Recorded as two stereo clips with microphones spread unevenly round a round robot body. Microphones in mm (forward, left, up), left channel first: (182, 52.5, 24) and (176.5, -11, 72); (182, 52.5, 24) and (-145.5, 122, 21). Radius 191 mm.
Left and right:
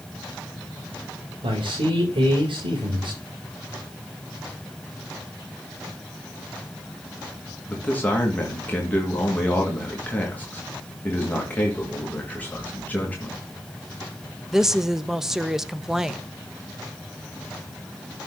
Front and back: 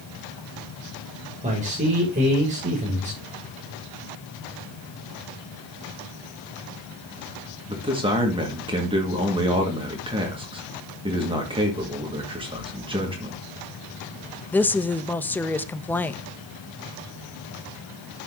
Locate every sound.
1.4 s a man speaking: 120° right, 3 m
7.7 s a man speaking: 95° left, 1.7 m
14.5 s a woman speaking: 70° left, 0.7 m